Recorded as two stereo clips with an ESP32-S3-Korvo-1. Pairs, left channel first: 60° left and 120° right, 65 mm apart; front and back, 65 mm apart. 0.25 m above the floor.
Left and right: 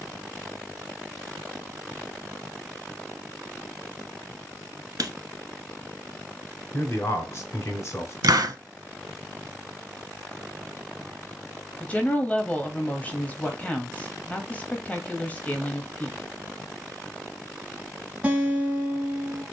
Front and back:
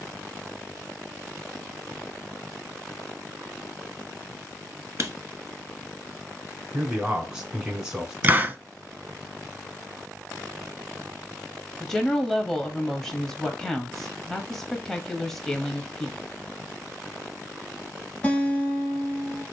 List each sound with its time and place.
5.0 s writing: 135° right, 1.0 m
6.7 s a man speaking: 100° left, 1.9 m
8.2 s a hiss: 120° right, 0.5 m
11.8 s a woman speaking: 75° left, 1.0 m
18.2 s a guitar: 55° right, 1.9 m